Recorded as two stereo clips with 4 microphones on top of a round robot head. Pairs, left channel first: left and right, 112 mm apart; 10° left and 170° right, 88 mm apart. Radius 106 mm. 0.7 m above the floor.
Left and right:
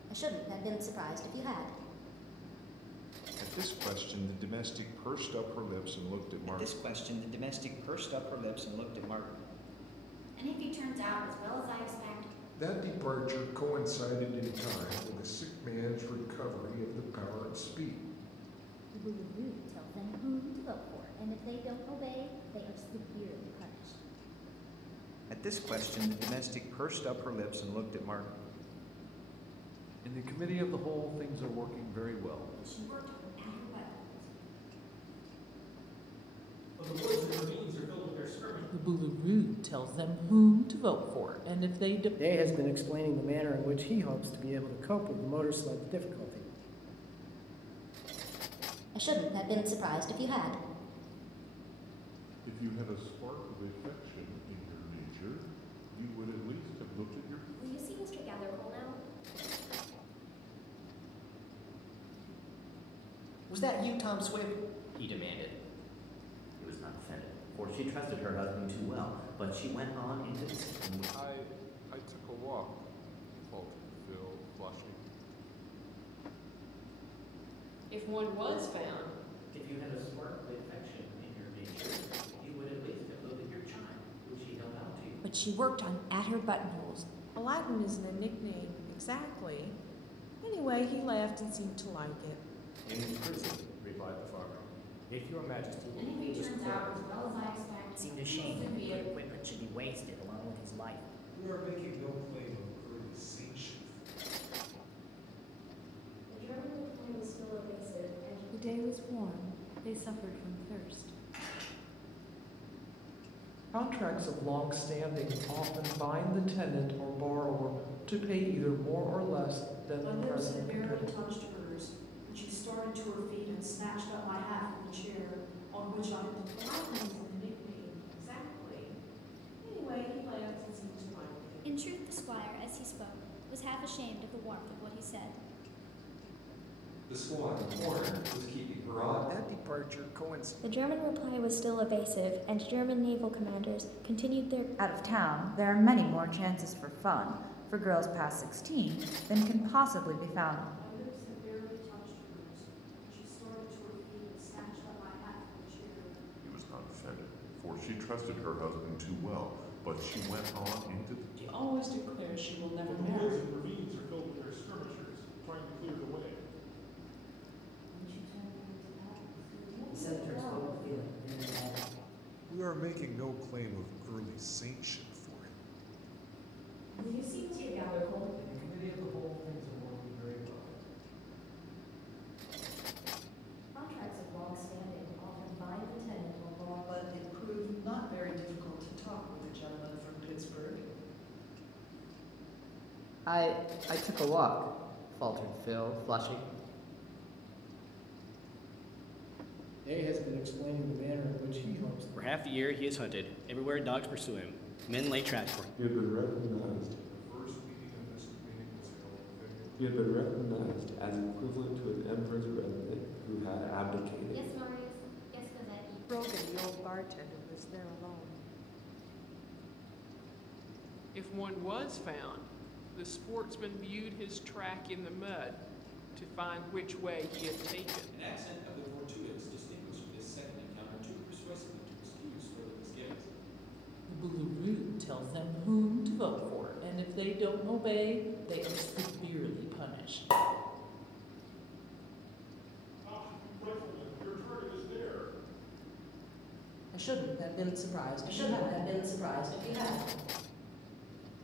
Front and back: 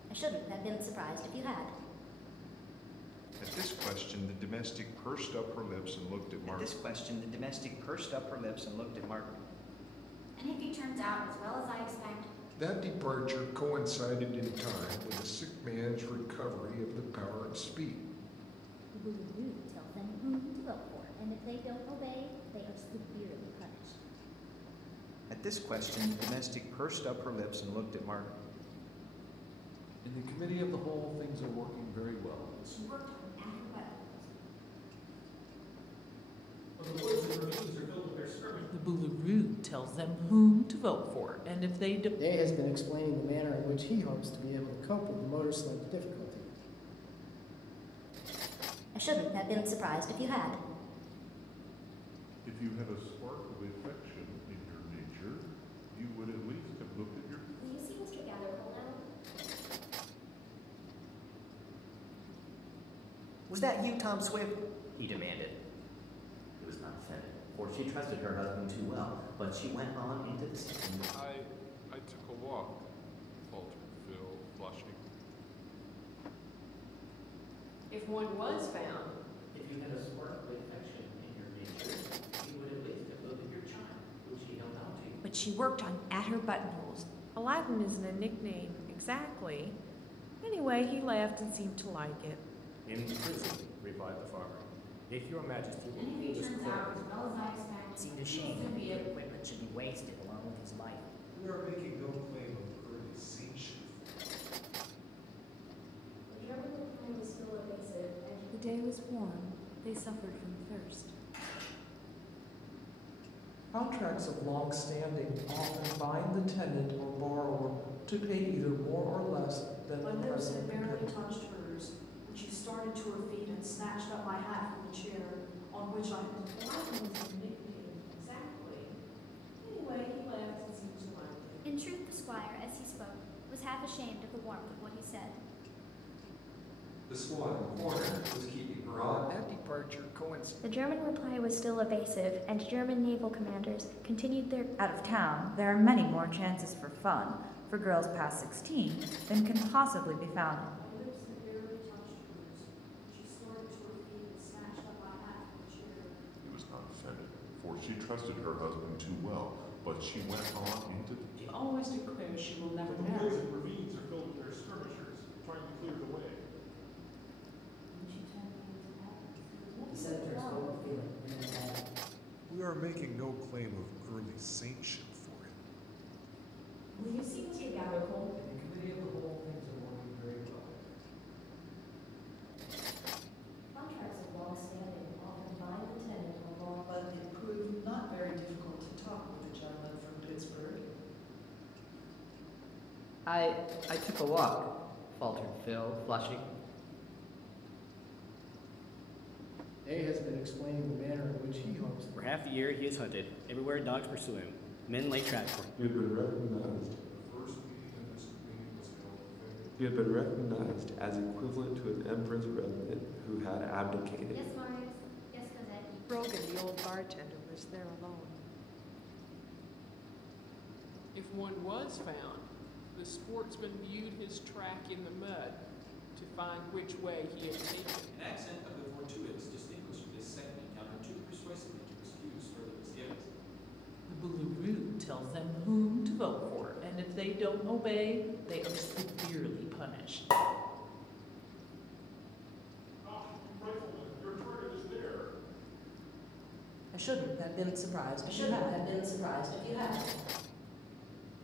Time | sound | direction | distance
0.1 | a woman speaking | 115° right | 0.9 m
3.4 | a man speaking | 65° right | 0.7 m
6.5 | a man speaking | 90° right | 0.8 m
10.4 | a woman speaking | 75° right | 1.7 m
12.6 | a man speaking | 110° left | 0.9 m
18.9 | a woman speaking | 135° right | 0.6 m
25.3 | a man speaking | 145° right | 0.6 m
30.0 | a man speaking | 15° right | 0.7 m
32.5 | a woman speaking | 125° right | 2 m
36.8 | a man speaking | 25° right | 3.5 m
38.7 | a woman speaking | 80° right | 0.5 m
42.2 | a man speaking | 20° right | 0.7 m
49.0 | a woman speaking | 115° right | 0.8 m
52.5 | a man speaking | 115° right | 0.6 m
57.5 | a woman speaking | straight ahead | 1.9 m
63.5 | a man speaking | 135° left | 0.9 m
66.6 | a man speaking | 150° right | 1.3 m
71.1 | a man speaking | 70° right | 0.6 m
77.9 | a woman speaking | 60° right | 1.3 m
79.5 | a man speaking | 20° right | 3.5 m
85.2 | a woman speaking | 70° right | 0.6 m
87.4 | a woman speaking | 120° left | 0.6 m
92.9 | a man speaking | 140° left | 1.1 m
96.0 | a woman speaking | 40° right | 2.5 m
98.0 | a man speaking | 30° right | 1.0 m
101.3 | a man speaking | 65° right | 3.5 m
106.3 | a woman speaking | 35° right | 3.5 m
108.5 | a woman speaking | 145° right | 0.7 m
111.3 | a camera shutter | 5° right | 3 m
113.7 | a woman speaking | 20° right | 1.3 m
120.0 | a woman speaking | 70° right | 2 m
126.5 | a woman speaking | 10° left | 2.5 m
131.6 | a woman speaking | 100° right | 0.8 m
137.1 | a woman speaking | 75° right | 1.8 m
139.3 | a man speaking | 45° right | 0.6 m
140.6 | a woman speaking | 95° right | 0.6 m
144.8 | a woman speaking | 130° right | 0.6 m
150.8 | a woman speaking | 10° left | 2.5 m
156.4 | a man speaking | 150° right | 0.8 m
161.4 | a woman speaking | 60° right | 1.6 m
162.9 | a man speaking | 125° right | 0.8 m
167.9 | a woman speaking | 105° right | 1.7 m
169.9 | a man speaking | 30° left | 2.5 m
172.5 | a man speaking | 135° right | 0.5 m
176.9 | a woman speaking | 90° right | 2.5 m
178.4 | a man speaking | 25° right | 3.5 m
183.7 | a woman speaking | 20° left | 2.5 m
186.9 | a woman speaking | 30° left | 3 m
193.3 | a man speaking | 55° right | 0.6 m
199.8 | a man speaking | 90° right | 1.1 m
202.2 | a man speaking | 5° left | 0.5 m
205.8 | a man speaking | 40° right | 1.6 m
207.1 | a man speaking | 10° right | 3.5 m
209.8 | a man speaking | 105° left | 1.2 m
214.3 | a woman speaking | 50° right | 1.6 m
216.1 | a woman speaking | 110° left | 0.6 m
221.2 | a woman speaking | 10° left | 0.6 m
228.1 | a man speaking | 80° right | 1.3 m
234.1 | a woman speaking | 95° right | 0.9 m
240.3 | a pop | 50° left | 0.7 m
243.0 | a man speaking | 70° right | 3.5 m
246.9 | a woman speaking | 140° left | 1.1 m
248.2 | a woman speaking | 10° right | 3.5 m